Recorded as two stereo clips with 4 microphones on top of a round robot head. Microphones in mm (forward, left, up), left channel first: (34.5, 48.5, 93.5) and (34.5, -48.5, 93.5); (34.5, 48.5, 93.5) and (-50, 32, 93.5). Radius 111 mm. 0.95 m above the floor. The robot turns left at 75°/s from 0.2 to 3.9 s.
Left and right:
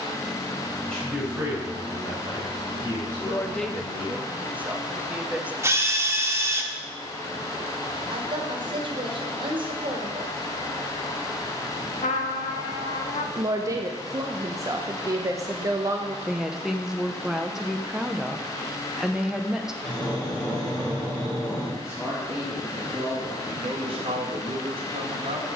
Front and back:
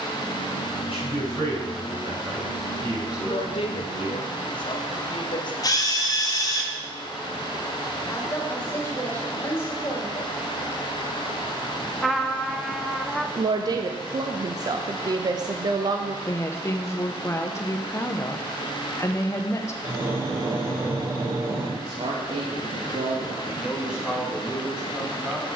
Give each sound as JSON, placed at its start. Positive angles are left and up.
{"t": 0.8, "sound": "a man speaking", "azimuth_deg": 20, "distance_m": 4.5}
{"t": 3.2, "sound": "a woman speaking", "azimuth_deg": 35, "distance_m": 0.9}
{"t": 5.6, "sound": "a drill", "azimuth_deg": -30, "distance_m": 1.2}
{"t": 8.1, "sound": "a woman speaking", "azimuth_deg": -55, "distance_m": 1.5}
{"t": 12.0, "sound": "a trumpet", "azimuth_deg": 100, "distance_m": 0.6}
{"t": 13.3, "sound": "a woman speaking", "azimuth_deg": -140, "distance_m": 0.6}
{"t": 16.2, "sound": "a woman speaking", "azimuth_deg": -10, "distance_m": 0.7}
{"t": 19.8, "sound": "breathing", "azimuth_deg": 165, "distance_m": 4.5}
{"t": 21.8, "sound": "a man speaking", "azimuth_deg": -170, "distance_m": 1.5}
{"t": 23.5, "sound": "a man speaking", "azimuth_deg": -90, "distance_m": 1.8}